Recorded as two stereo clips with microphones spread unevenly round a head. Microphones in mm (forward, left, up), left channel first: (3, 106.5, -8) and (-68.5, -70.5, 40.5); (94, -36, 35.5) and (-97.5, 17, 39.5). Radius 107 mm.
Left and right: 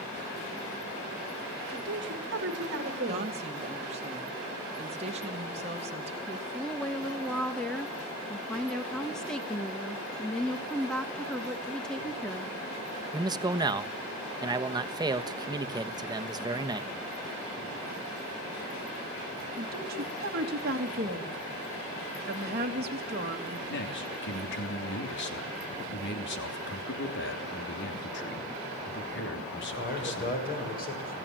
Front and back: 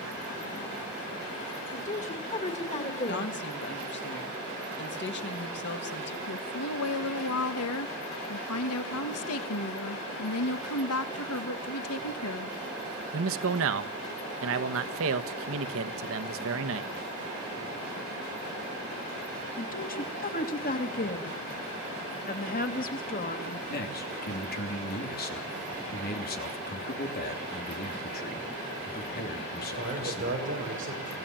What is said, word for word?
Don't you ever do that again? Don seemed understand, and stationing himself some tea. Stay away a little while there, and find out how mistaken you were, and then you'll come back to Herbert to be taken care of. We must go now, and I will not fail to communicate it to them this very night. And don't you ever do that again. And the hand was withdrawn. Next came the turn of Leus, who made himself a comfortable bed under the apple tree and prepared himself to sleep.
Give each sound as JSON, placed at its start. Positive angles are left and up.
{"t": 1.7, "sound": "a woman speaking", "azimuth_deg": -70, "distance_m": 2.5}
{"t": 3.1, "sound": "a woman speaking", "azimuth_deg": -50, "distance_m": 2.0}
{"t": 6.3, "sound": "a woman speaking", "azimuth_deg": -20, "distance_m": 1.6}
{"t": 13.1, "sound": "a man speaking", "azimuth_deg": -175, "distance_m": 1.2}
{"t": 19.6, "sound": "a woman speaking", "azimuth_deg": -65, "distance_m": 2.0}
{"t": 23.7, "sound": "a man speaking", "azimuth_deg": 30, "distance_m": 3.5}
{"t": 29.6, "sound": "a man speaking", "azimuth_deg": 110, "distance_m": 7.0}